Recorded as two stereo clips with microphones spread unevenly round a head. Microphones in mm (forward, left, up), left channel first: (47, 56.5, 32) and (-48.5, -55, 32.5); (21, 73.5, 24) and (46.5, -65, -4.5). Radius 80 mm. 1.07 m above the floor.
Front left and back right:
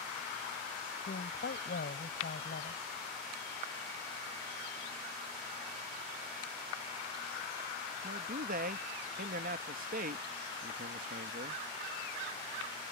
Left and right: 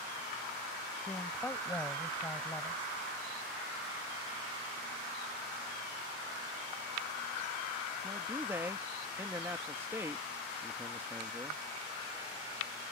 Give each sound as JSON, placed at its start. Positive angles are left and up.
{"t": 1.0, "sound": "a woman speaking", "azimuth_deg": 20}
{"t": 8.0, "sound": "a man speaking", "azimuth_deg": -155}